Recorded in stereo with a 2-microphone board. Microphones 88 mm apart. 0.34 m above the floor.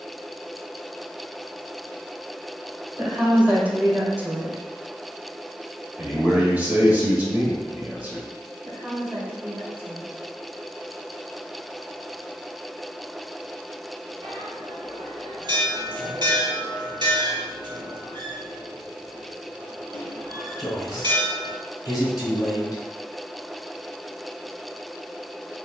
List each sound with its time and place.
3.0 s a woman speaking: 20° right (ahead or behind), 1.1 m
6.0 s a man speaking: 20° right (ahead or behind), 1.2 m
8.6 s a woman speaking: 25° right (ahead or behind), 1.3 m
14.2 s a bell: 60° right (ahead or behind), 1.3 m
20.6 s a man speaking: 35° left (ahead or behind), 1.2 m